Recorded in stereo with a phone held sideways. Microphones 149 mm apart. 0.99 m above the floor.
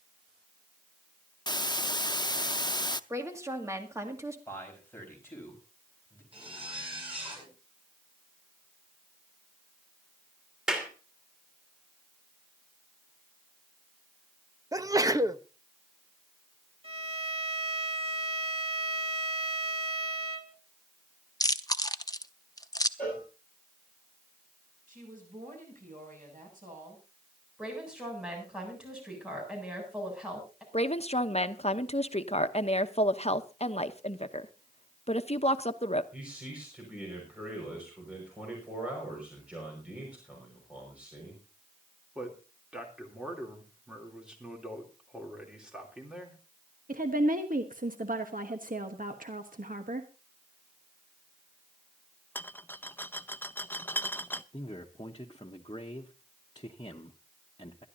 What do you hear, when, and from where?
1.5 s a hiss: 30° left (ahead or behind), 0.5 m
3.1 s a woman speaking: 20° right (ahead or behind), 2 m
4.5 s a man speaking: 15° left (ahead or behind), 5 m
6.3 s a zipper: 40° right (ahead or behind), 7.5 m
10.7 s a clap: 5° right (ahead or behind), 3 m
14.7 s a sneeze: 25° right (ahead or behind), 0.8 m
16.8 s a violin: 40° right (ahead or behind), 1.9 m
21.4 s chewing: 25° left (ahead or behind), 0.7 m
23.0 s a cowbell: 10° left (ahead or behind), 10 m
24.9 s a woman speaking: 65° right (ahead or behind), 8 m
27.6 s a woman speaking: 5° right (ahead or behind), 7.5 m
30.7 s a woman speaking: 45° left (ahead or behind), 0.8 m
36.1 s a man speaking: 10° right (ahead or behind), 5.5 m
42.1 s a man speaking: 5° right (ahead or behind), 3 m
46.9 s a woman speaking: 70° right (ahead or behind), 1.2 m
52.4 s a rattle: 15° left (ahead or behind), 0.5 m
54.5 s a man speaking: 30° left (ahead or behind), 0.9 m